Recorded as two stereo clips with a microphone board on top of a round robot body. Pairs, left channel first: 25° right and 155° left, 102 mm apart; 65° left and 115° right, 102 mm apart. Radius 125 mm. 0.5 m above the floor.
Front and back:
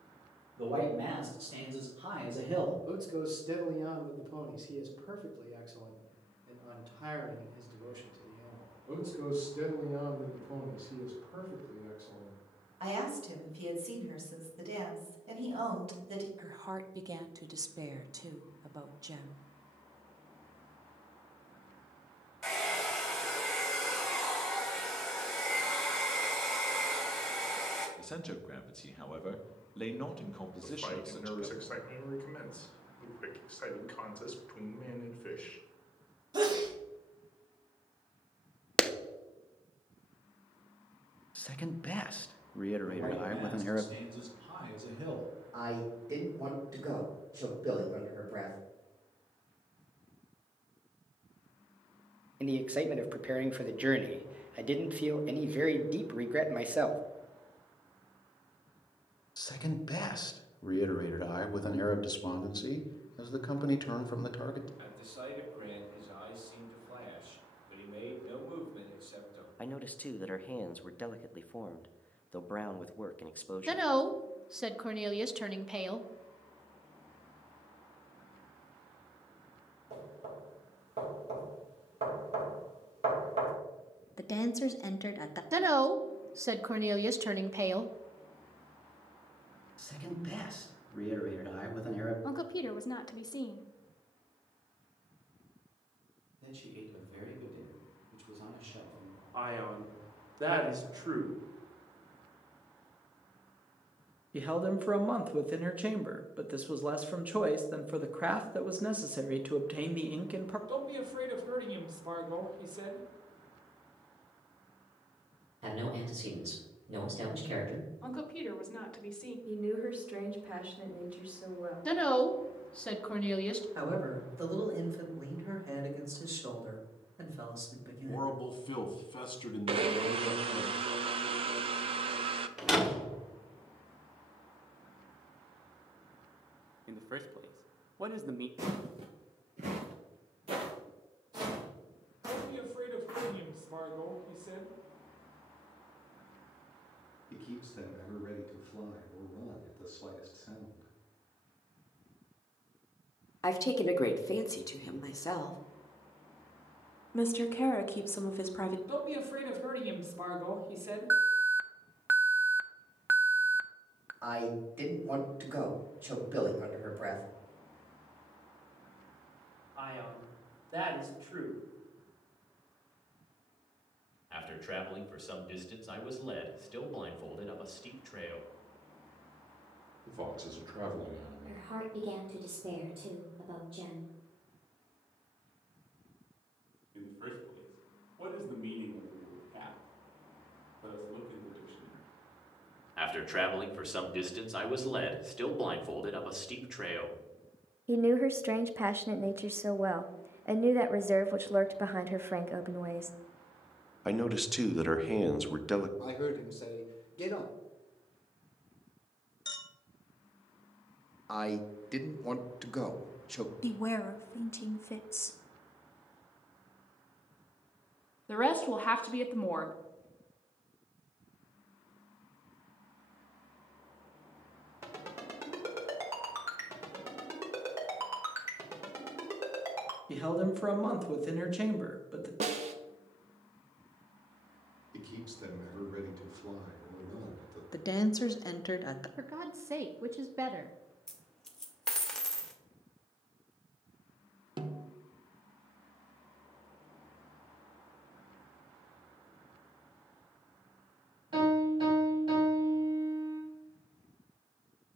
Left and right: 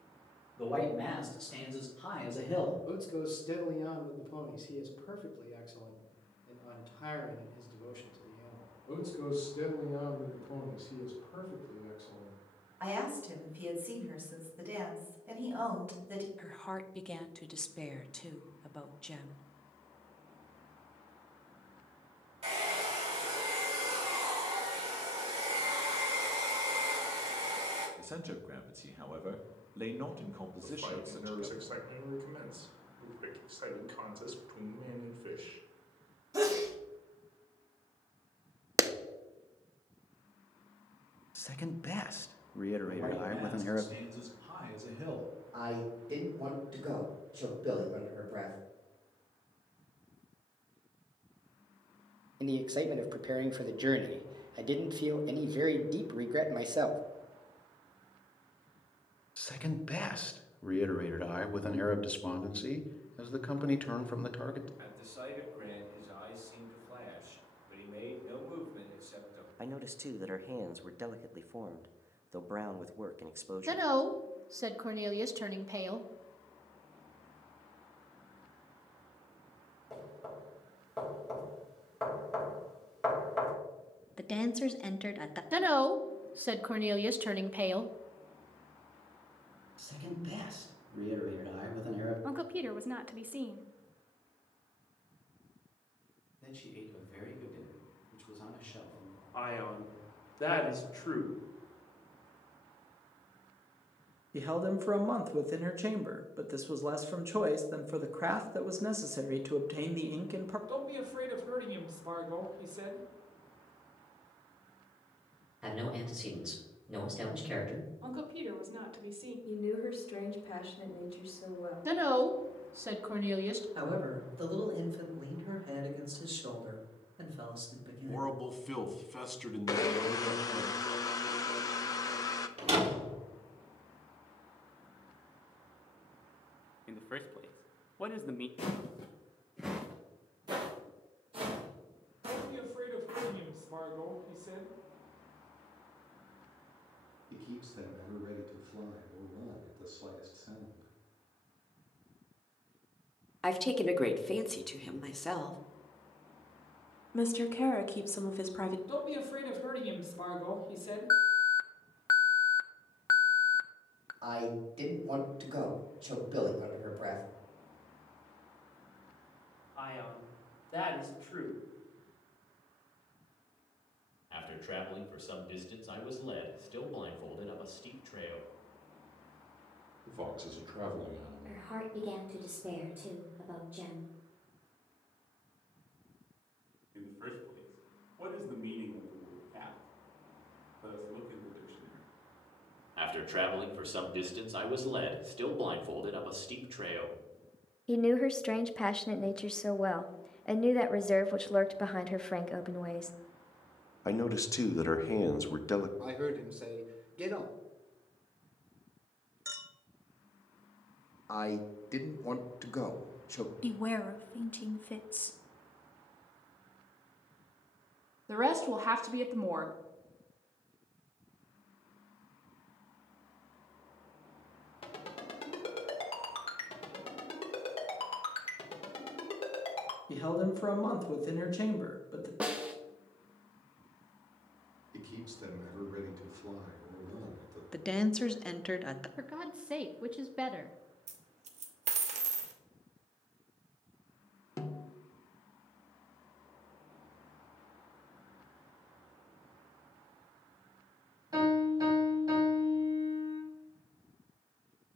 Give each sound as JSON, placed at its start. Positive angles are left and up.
{"t": 0.6, "sound": "a man speaking", "azimuth_deg": 160, "distance_m": 2.5}
{"t": 2.9, "sound": "a man speaking", "azimuth_deg": 115, "distance_m": 1.5}
{"t": 8.9, "sound": "a man speaking", "azimuth_deg": 105, "distance_m": 2.0}
{"t": 12.8, "sound": "a woman speaking", "azimuth_deg": 175, "distance_m": 3.0}
{"t": 16.4, "sound": "a woman speaking", "azimuth_deg": 145, "distance_m": 0.8}
{"t": 22.4, "sound": "a hair dryer", "azimuth_deg": -110, "distance_m": 3.0}
{"t": 28.0, "sound": "a man speaking", "azimuth_deg": -95, "distance_m": 1.0}
{"t": 30.6, "sound": "a man speaking", "azimuth_deg": -100, "distance_m": 1.6}
{"t": 36.3, "sound": "a sneeze", "azimuth_deg": -165, "distance_m": 1.1}
{"t": 38.8, "sound": "a clap", "azimuth_deg": -95, "distance_m": 0.6}
{"t": 41.4, "sound": "a man speaking", "azimuth_deg": 35, "distance_m": 0.7}
{"t": 42.9, "sound": "a man speaking", "azimuth_deg": -170, "distance_m": 4.0}
{"t": 45.5, "sound": "a man speaking", "azimuth_deg": -150, "distance_m": 2.0}
{"t": 52.4, "sound": "a man speaking", "azimuth_deg": -130, "distance_m": 0.9}
{"t": 59.4, "sound": "a man speaking", "azimuth_deg": -5, "distance_m": 1.0}
{"t": 64.8, "sound": "a man speaking", "azimuth_deg": -170, "distance_m": 3.0}
{"t": 69.6, "sound": "a man speaking", "azimuth_deg": -80, "distance_m": 0.7}
{"t": 73.7, "sound": "a woman speaking", "azimuth_deg": -120, "distance_m": 0.8}
{"t": 79.9, "sound": "knocking", "azimuth_deg": 155, "distance_m": 2.5}
{"t": 84.2, "sound": "a woman speaking", "azimuth_deg": -5, "distance_m": 0.8}
{"t": 85.5, "sound": "a woman speaking", "azimuth_deg": -170, "distance_m": 0.7}
{"t": 89.8, "sound": "a man speaking", "azimuth_deg": -105, "distance_m": 3.5}
{"t": 92.2, "sound": "a woman speaking", "azimuth_deg": -50, "distance_m": 0.8}
{"t": 96.4, "sound": "a man speaking", "azimuth_deg": 140, "distance_m": 2.5}
{"t": 99.3, "sound": "a man speaking", "azimuth_deg": 115, "distance_m": 1.5}
{"t": 104.3, "sound": "a man speaking", "azimuth_deg": -140, "distance_m": 0.8}
{"t": 110.7, "sound": "a man speaking", "azimuth_deg": -160, "distance_m": 1.7}
{"t": 115.6, "sound": "a man speaking", "azimuth_deg": 165, "distance_m": 2.5}
{"t": 118.0, "sound": "a woman speaking", "azimuth_deg": -105, "distance_m": 1.7}
{"t": 119.5, "sound": "a woman speaking", "azimuth_deg": 85, "distance_m": 2.0}
{"t": 121.8, "sound": "a woman speaking", "azimuth_deg": -85, "distance_m": 1.2}
{"t": 123.8, "sound": "a man speaking", "azimuth_deg": -140, "distance_m": 2.5}
{"t": 128.1, "sound": "a man speaking", "azimuth_deg": -20, "distance_m": 1.2}
{"t": 129.7, "sound": "a blender", "azimuth_deg": 125, "distance_m": 0.5}
{"t": 132.6, "sound": "a door slam", "azimuth_deg": -115, "distance_m": 1.9}
{"t": 136.9, "sound": "a man speaking", "azimuth_deg": 135, "distance_m": 0.7}
{"t": 138.6, "sound": "footsteps", "azimuth_deg": 95, "distance_m": 0.8}
{"t": 142.3, "sound": "a man speaking", "azimuth_deg": -165, "distance_m": 1.5}
{"t": 147.3, "sound": "a man speaking", "azimuth_deg": -90, "distance_m": 1.9}
{"t": 153.4, "sound": "a woman speaking", "azimuth_deg": -20, "distance_m": 0.9}
{"t": 157.1, "sound": "a woman speaking", "azimuth_deg": 20, "distance_m": 1.0}
{"t": 158.9, "sound": "a man speaking", "azimuth_deg": 95, "distance_m": 3.0}
{"t": 161.1, "sound": "an alarm", "azimuth_deg": 95, "distance_m": 0.5}
{"t": 164.2, "sound": "a man speaking", "azimuth_deg": -135, "distance_m": 3.0}
{"t": 169.8, "sound": "a man speaking", "azimuth_deg": 110, "distance_m": 3.0}
{"t": 174.3, "sound": "a man speaking", "azimuth_deg": 65, "distance_m": 2.5}
{"t": 180.1, "sound": "a man speaking", "azimuth_deg": -155, "distance_m": 2.0}
{"t": 181.4, "sound": "a woman speaking", "azimuth_deg": 175, "distance_m": 1.8}
{"t": 186.9, "sound": "a man speaking", "azimuth_deg": -170, "distance_m": 3.5}
{"t": 193.0, "sound": "a man speaking", "azimuth_deg": -120, "distance_m": 1.5}
{"t": 197.9, "sound": "a woman speaking", "azimuth_deg": 140, "distance_m": 0.7}
{"t": 204.1, "sound": "a man speaking", "azimuth_deg": 70, "distance_m": 0.8}
{"t": 206.0, "sound": "a man speaking", "azimuth_deg": -50, "distance_m": 1.0}
{"t": 209.4, "sound": "a clink", "azimuth_deg": -55, "distance_m": 0.9}
{"t": 211.3, "sound": "a man speaking", "azimuth_deg": 60, "distance_m": 0.9}
{"t": 213.6, "sound": "a woman speaking", "azimuth_deg": 10, "distance_m": 0.8}
{"t": 218.3, "sound": "a woman speaking", "azimuth_deg": -85, "distance_m": 0.9}
{"t": 224.8, "sound": "a ringtone", "azimuth_deg": 95, "distance_m": 1.4}
{"t": 230.1, "sound": "a man speaking", "azimuth_deg": 75, "distance_m": 1.4}
{"t": 232.4, "sound": "a snare drum", "azimuth_deg": 170, "distance_m": 0.6}
{"t": 234.9, "sound": "a man speaking", "azimuth_deg": -160, "distance_m": 2.5}
{"t": 237.7, "sound": "a woman speaking", "azimuth_deg": -10, "distance_m": 0.7}
{"t": 239.2, "sound": "a woman speaking", "azimuth_deg": 180, "distance_m": 0.7}
{"t": 241.1, "sound": "a dropped coin", "azimuth_deg": -110, "distance_m": 0.9}
{"t": 244.6, "sound": "a snare drum", "azimuth_deg": 125, "distance_m": 0.7}
{"t": 251.3, "sound": "a piano", "azimuth_deg": -165, "distance_m": 3.5}